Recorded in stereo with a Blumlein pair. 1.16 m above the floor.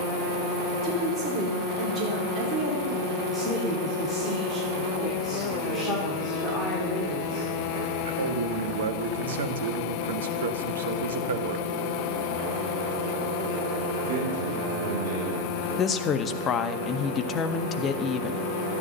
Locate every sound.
0.8 s a woman speaking: 25° right, 4 m
3.3 s a woman speaking: 5° left, 4 m
8.0 s a man speaking: 60° right, 1.7 m
14.0 s a man speaking: 55° right, 6.5 m
15.8 s a woman speaking: 25° left, 1.5 m